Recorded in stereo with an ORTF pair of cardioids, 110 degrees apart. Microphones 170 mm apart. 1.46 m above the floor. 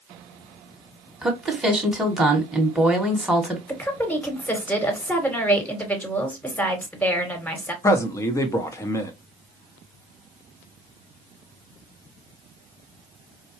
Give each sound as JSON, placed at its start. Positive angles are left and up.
{"t": 1.2, "sound": "a woman speaking", "azimuth_deg": -5, "distance_m": 1.6}
{"t": 3.7, "sound": "a woman speaking", "azimuth_deg": 10, "distance_m": 1.4}
{"t": 7.8, "sound": "a man speaking", "azimuth_deg": 20, "distance_m": 1.0}